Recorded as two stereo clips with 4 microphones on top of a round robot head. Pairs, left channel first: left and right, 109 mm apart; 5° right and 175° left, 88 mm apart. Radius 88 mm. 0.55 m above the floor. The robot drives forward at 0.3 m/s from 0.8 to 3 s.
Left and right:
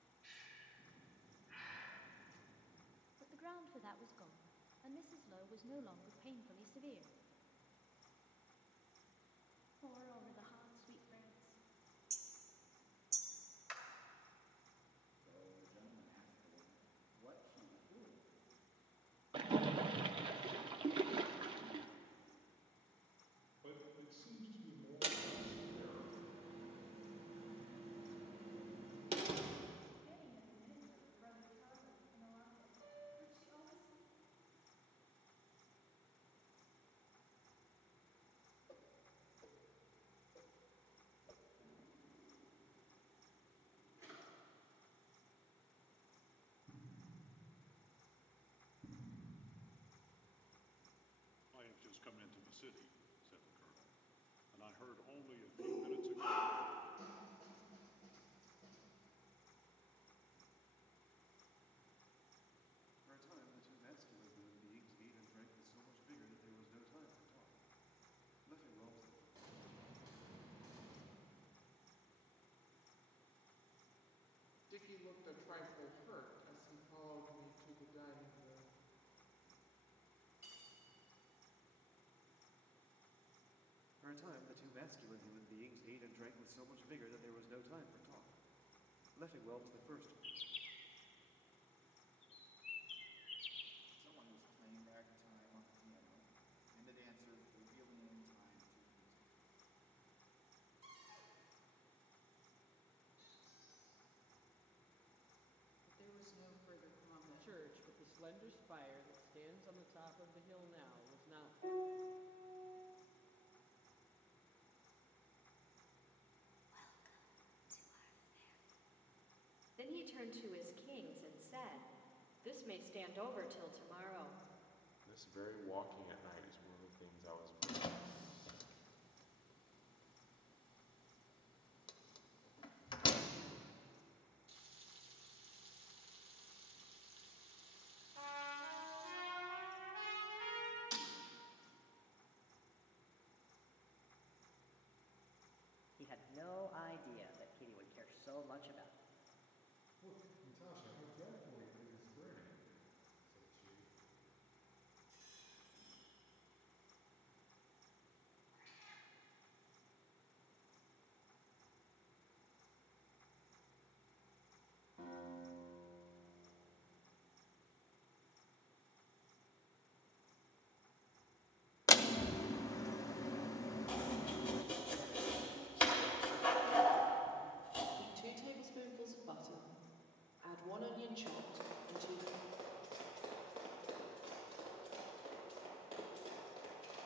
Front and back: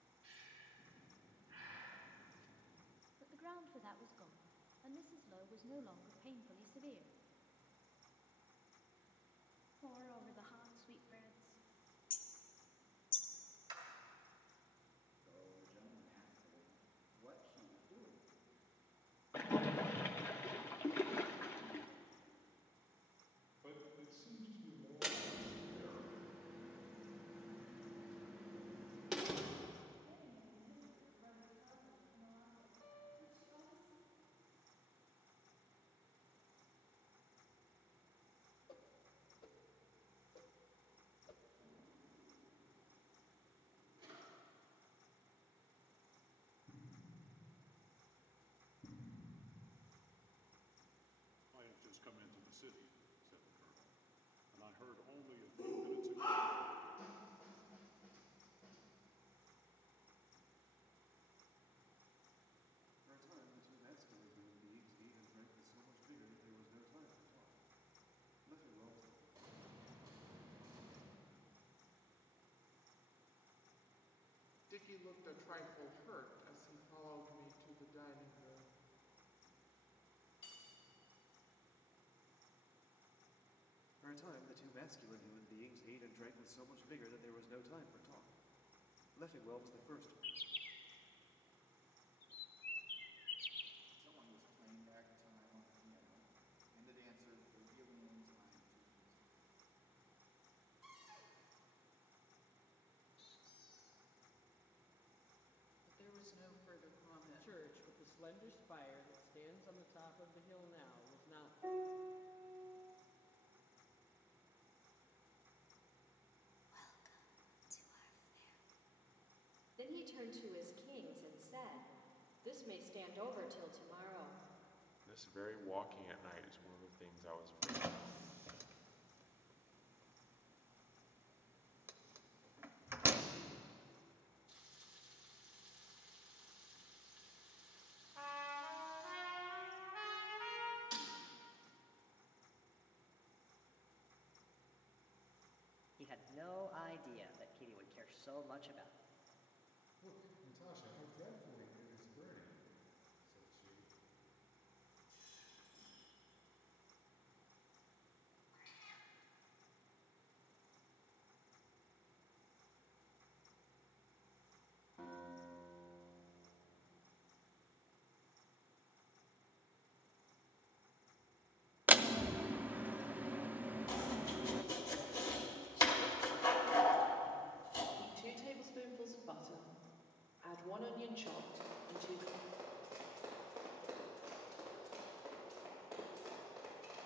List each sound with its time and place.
0.2 s breathing: 175° right, 2.5 m
3.2 s a woman speaking: 145° right, 0.6 m
9.8 s a woman speaking: 40° left, 0.8 m
12.1 s hammering: 30° right, 0.5 m
13.7 s a clap: 170° right, 2.5 m
15.2 s a man speaking: 115° right, 1.4 m
19.3 s a splash: 65° right, 0.6 m
23.6 s a man speaking: 105° right, 4 m
25.0 s a door slam: 100° right, 1.5 m
30.0 s a woman speaking: 165° right, 3 m
32.8 s a piano: 40° right, 5.5 m
38.7 s a whoosh: 25° left, 0.8 m
41.6 s a drawer: 150° right, 5 m
46.7 s an explosion: 30° right, 3 m
51.5 s a man speaking: 160° left, 0.8 m
55.6 s a shout: 5° left, 2.5 m
57.0 s a snare drum: 85° right, 4 m
63.1 s a man speaking: 165° left, 1.6 m
69.3 s an explosion: 135° right, 4 m
74.7 s a woman speaking: 35° left, 1.8 m
80.4 s cutlery clinking: 20° right, 4.5 m
84.0 s a man speaking: 35° right, 0.9 m
90.2 s a bird: 55° left, 0.8 m
94.0 s a man speaking: 145° right, 1.6 m
100.8 s a cupboard door: 100° right, 2.5 m
103.2 s a squeak: 15° right, 0.8 m
105.9 s a woman speaking: 30° left, 1.3 m
107.3 s a woman speaking: 35° right, 0.6 m
111.6 s a piano: 105° right, 5 m
116.7 s whispering: 25° left, 0.9 m
119.8 s a woman speaking: 160° right, 1.4 m
125.1 s a man speaking: 70° left, 0.8 m
127.6 s a door slam: 115° left, 0.7 m
134.5 s frying: 105° right, 1.1 m
138.2 s a trumpet: 105° right, 3 m
140.9 s breaking glass: 140° right, 2 m
146.0 s a man speaking: 90° left, 0.7 m
150.0 s a man speaking: 20° left, 4.5 m
155.1 s a rattle: 25° right, 6 m
158.5 s a cat meowing: 15° left, 1.7 m
165.0 s a guitar: 55° right, 5.5 m
171.9 s a door slam: 115° left, 0.5 m
173.9 s chopping: 15° left, 2 m
178.0 s a woman speaking: 65° right, 2 m
181.3 s running footsteps: 145° right, 3 m; by 187.1 s 100° right, 9 m